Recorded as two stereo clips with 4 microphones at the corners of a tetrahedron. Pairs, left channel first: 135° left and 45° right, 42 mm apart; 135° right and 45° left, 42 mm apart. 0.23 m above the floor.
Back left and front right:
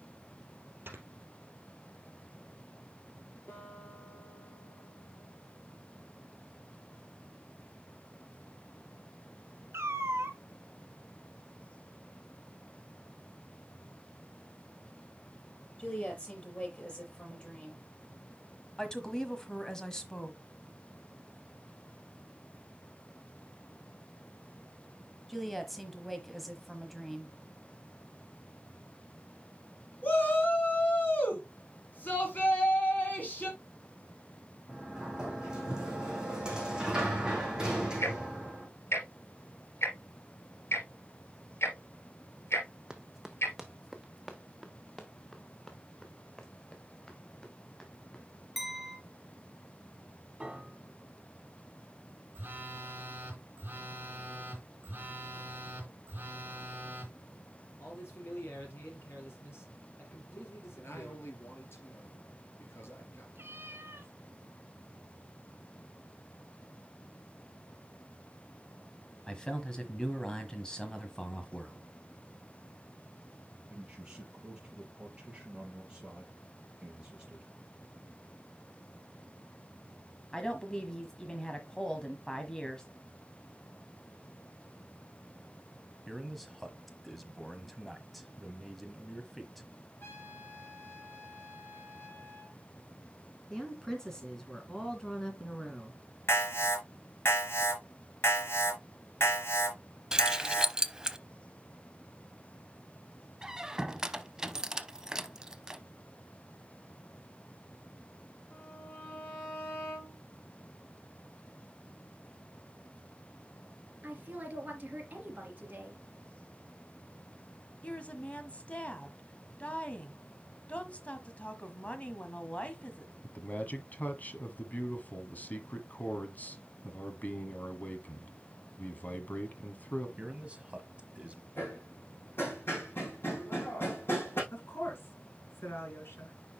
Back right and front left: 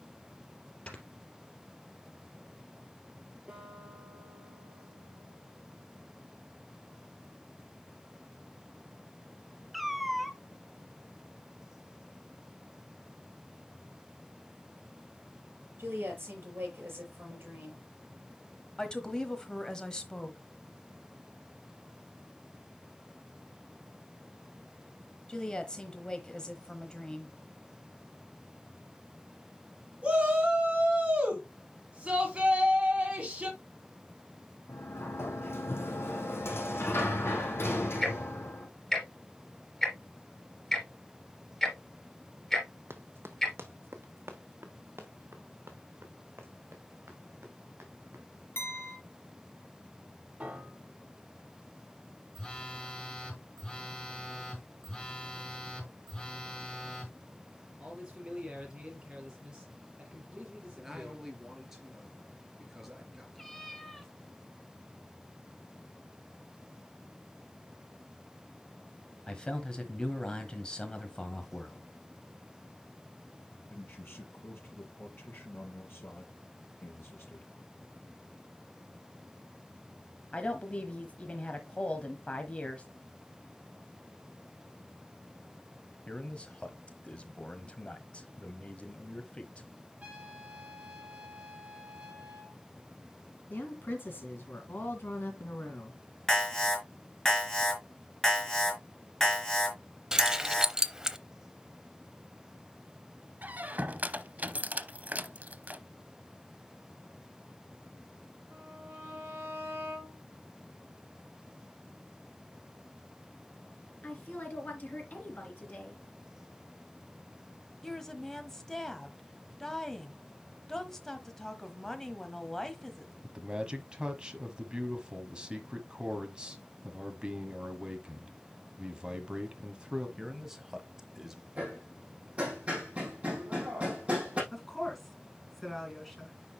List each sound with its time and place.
0.9 s snoring: 80° right, 2.5 m
3.5 s a guitar: 95° left, 3 m
9.7 s a cat meowing: 45° right, 0.7 m
15.8 s a woman speaking: 75° left, 5 m
18.8 s a woman speaking: 175° right, 1.3 m
25.3 s a woman speaking: 140° right, 1.0 m
30.0 s a shout: 100° left, 2.5 m
34.7 s a sliding door: 115° right, 2.5 m
38.0 s ticking: 145° left, 3 m
42.9 s running footsteps: 25° left, 0.8 m; by 48.2 s 65° left, 4 m
48.6 s a clink: 130° right, 2 m
50.4 s a piano: 10° left, 1.7 m
52.4 s a phone buzzing: 70° right, 3 m
57.8 s a man speaking: 115° left, 5 m
60.8 s a man speaking: 125° left, 3.5 m
63.4 s a cat meowing: 55° right, 1.3 m
69.3 s a man speaking: 175° right, 1.5 m
73.7 s a man speaking: 115° right, 3.5 m
80.3 s a woman speaking: 160° right, 1.1 m
86.1 s a man speaking: 135° right, 1.2 m
90.0 s a trumpet: 100° left, 4.5 m
93.5 s a woman speaking: 150° right, 2.5 m
96.3 s an alarm: 145° left, 3 m
100.1 s keys jangling: 5° right, 0.6 m
103.4 s a squeak: 20° left, 0.6 m
108.5 s a violin: 85° left, 5.5 m
114.0 s a woman speaking: 95° right, 3 m
117.8 s a woman speaking: 155° left, 1.1 m
123.2 s a man speaking: 105° left, 1.3 m
130.2 s a man speaking: 25° right, 1.0 m
131.6 s hammering: 105° left, 4.5 m
134.5 s a woman speaking: 140° left, 2.5 m